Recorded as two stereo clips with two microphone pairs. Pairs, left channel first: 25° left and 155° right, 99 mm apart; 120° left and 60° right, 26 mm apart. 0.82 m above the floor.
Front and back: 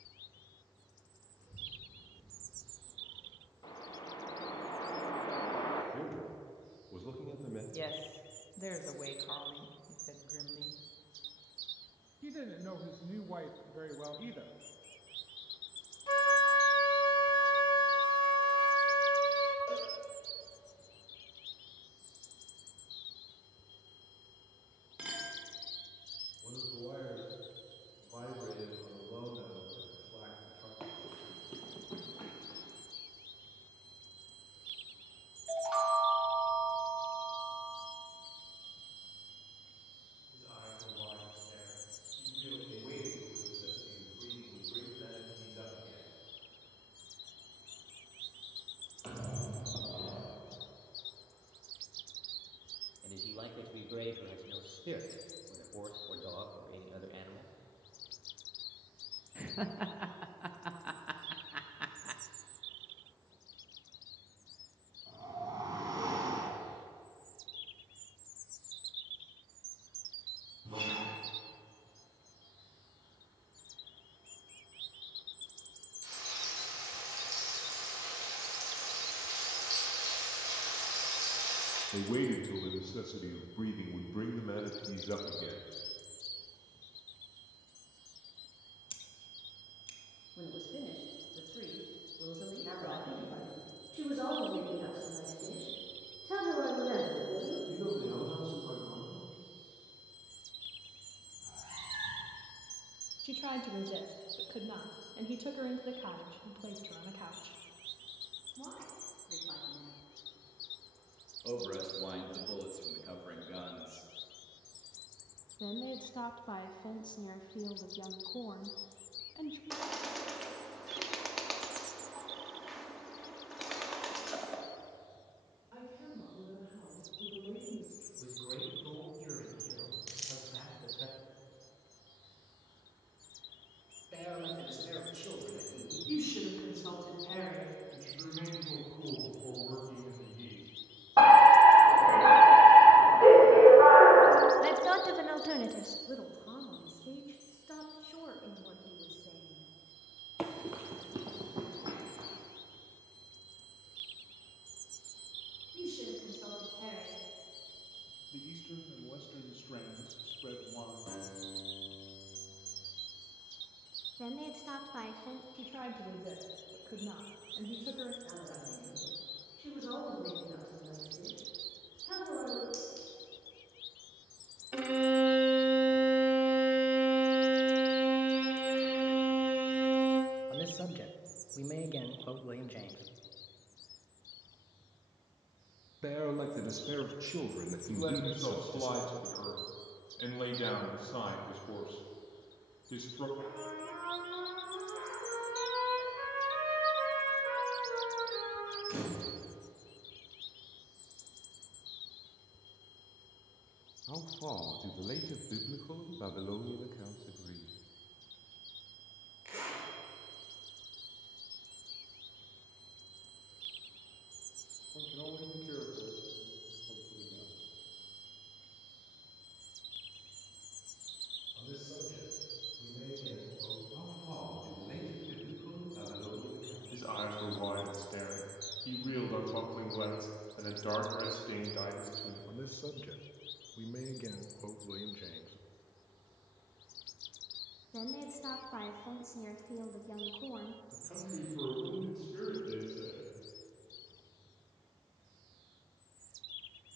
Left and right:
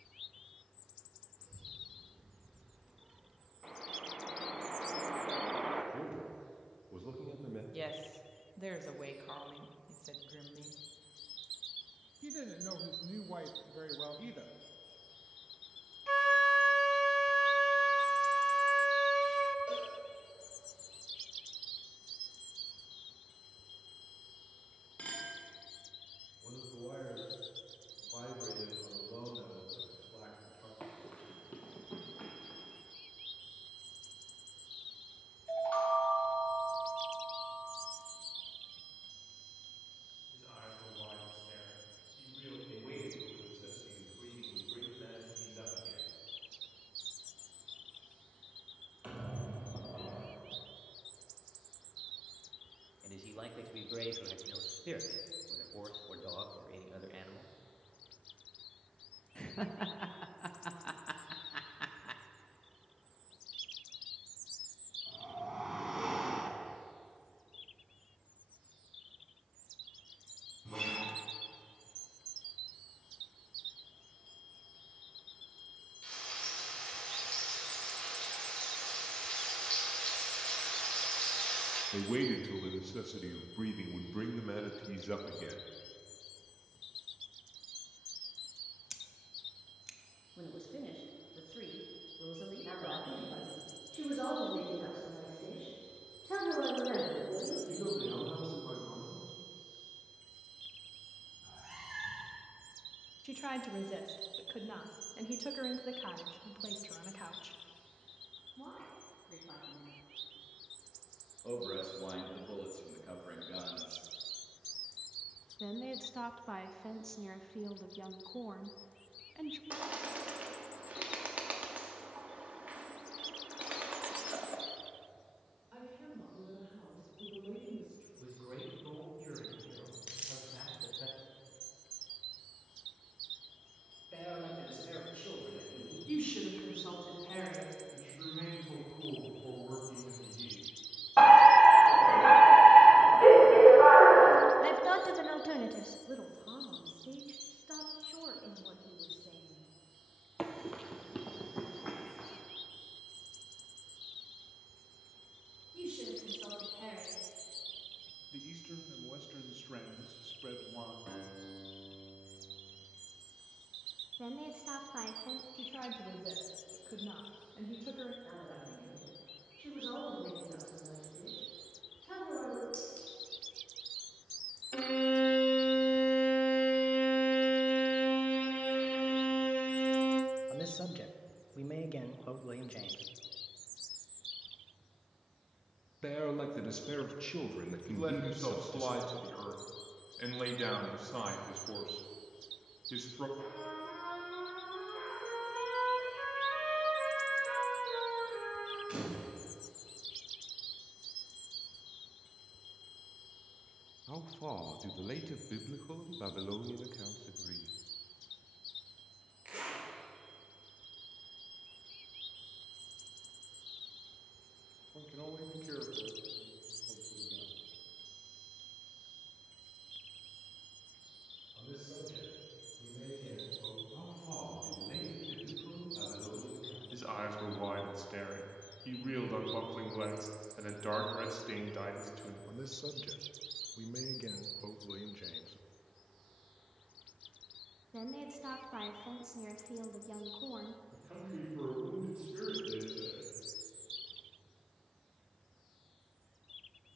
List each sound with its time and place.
1.4 s a child speaking: 100° right, 0.8 m; by 3.5 s 10° left, 0.9 m
3.6 s a whoosh: 30° left, 0.9 m
5.9 s a man speaking: 60° right, 1.0 m
7.7 s a woman speaking: 20° left, 0.7 m
12.2 s a woman speaking: 90° right, 0.5 m
16.1 s a flute: 40° left, 0.5 m
19.7 s a cowbell: 35° right, 4 m
25.0 s a clink: 130° left, 1.9 m
26.4 s a man speaking: 150° left, 3 m
30.8 s running footsteps: 125° left, 1.5 m; by 32.8 s 85° left, 1.9 m
35.5 s a chime: 125° left, 1.1 m
40.3 s a man speaking: 170° right, 3.5 m
42.7 s a man speaking: 155° left, 3.5 m
49.0 s a squeak: 70° right, 2.5 m
53.0 s a man speaking: 125° right, 0.9 m
59.4 s laughter: 140° left, 0.6 m
65.1 s a whoosh: 130° right, 1.0 m
70.7 s a guitar: straight behind, 2.5 m
76.0 s frying: 155° left, 3 m
81.9 s a man speaking: 25° left, 0.7 m
88.9 s scissors: 15° left, 0.6 m
90.4 s a woman speaking: 60° left, 1.2 m
92.6 s a woman speaking: 145° left, 1.8 m
97.7 s a man speaking: straight behind, 2.5 m
101.4 s a cat meowing: 135° right, 2.5 m
103.2 s a woman speaking: 155° right, 0.8 m
108.6 s a woman speaking: 100° left, 1.2 m
111.4 s a man speaking: 115° left, 1.1 m
115.6 s a woman speaking: 45° left, 0.6 m
119.7 s a bird: 65° right, 0.9 m
125.7 s a woman speaking: 90° right, 3.5 m
128.2 s a man speaking: 60° right, 3 m
130.1 s a dropped coin: 60° right, 1.2 m
134.1 s a man speaking: 120° left, 3 m
136.1 s a woman speaking: 85° left, 2.5 m
137.9 s a man speaking: 70° right, 2.5 m
141.2 s a fire alarm: 170° left, 4 m
144.6 s a woman speaking: 125° left, 0.6 m
146.1 s a woman speaking: 30° right, 1.1 m
150.4 s running footsteps: 125° left, 0.9 m; by 152.4 s 165° right, 1.8 m
155.7 s a woman speaking: 105° right, 3 m
158.3 s a man speaking: 20° left, 1.1 m
161.1 s a guitar: 130° right, 2.5 m
164.2 s a woman speaking: 75° right, 0.9 m
165.5 s a woman speaking: 145° left, 0.9 m
168.2 s a woman speaking: 135° left, 3.5 m
172.7 s a clink: 115° left, 3.5 m
174.7 s a violin: 135° left, 0.6 m
180.5 s a man speaking: 90° left, 0.5 m
186.0 s a man speaking: 170° left, 0.6 m
187.9 s a man speaking: 15° left, 1.0 m
193.4 s a trumpet: 145° left, 4 m
198.9 s a camera shutter: 85° right, 1.4 m
204.1 s a man speaking: 30° left, 0.6 m
209.4 s a zipper: 90° right, 1.9 m
214.9 s a man speaking: 15° left, 1.3 m
221.6 s a man speaking: 80° right, 4 m
223.9 s a man speaking: 115° left, 4.5 m
226.9 s a man speaking: 10° left, 1.2 m
232.5 s a man speaking: 10° right, 0.6 m
237.9 s a woman speaking: 15° right, 1.0 m
240.9 s a man speaking: 65° right, 2 m